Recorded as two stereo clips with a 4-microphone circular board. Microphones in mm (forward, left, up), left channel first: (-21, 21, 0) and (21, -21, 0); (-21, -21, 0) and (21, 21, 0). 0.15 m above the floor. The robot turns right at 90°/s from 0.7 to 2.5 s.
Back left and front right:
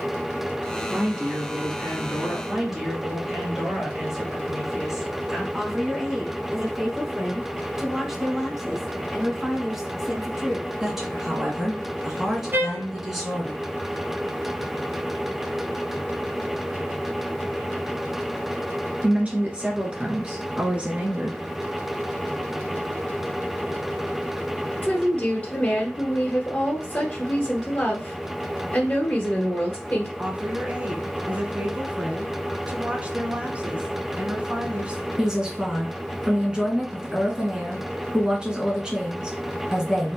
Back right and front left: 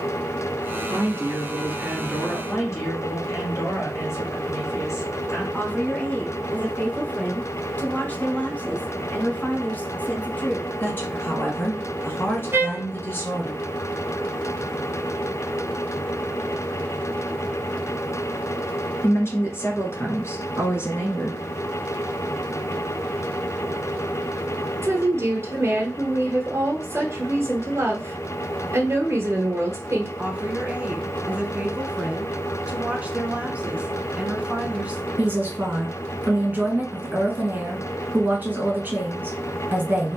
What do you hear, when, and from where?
0.9 s a woman speaking: 20° left, 2 m; by 2.4 s 155° left, 2 m
2.5 s a woman speaking: 135° right, 3 m; by 5.4 s 130° right, 3 m
5.5 s a woman speaking: 125° right, 1.3 m
10.8 s a woman speaking: 130° right, 2 m
12.5 s a trumpet: straight ahead, 1.2 m
19.0 s a woman speaking: 110° right, 1.7 m
24.8 s a woman speaking: 65° left, 1.7 m
30.2 s a woman speaking: straight ahead, 1.2 m
35.2 s a woman speaking: 25° left, 1.5 m